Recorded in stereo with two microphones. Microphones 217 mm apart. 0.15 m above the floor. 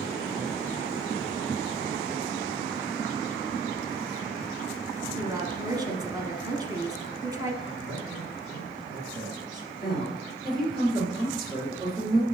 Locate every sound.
5.2 s a woman speaking: 20° right (ahead or behind), 1.2 m
7.6 s a man speaking: 35° right (ahead or behind), 3 m
9.8 s a woman speaking: 20° right (ahead or behind), 1.9 m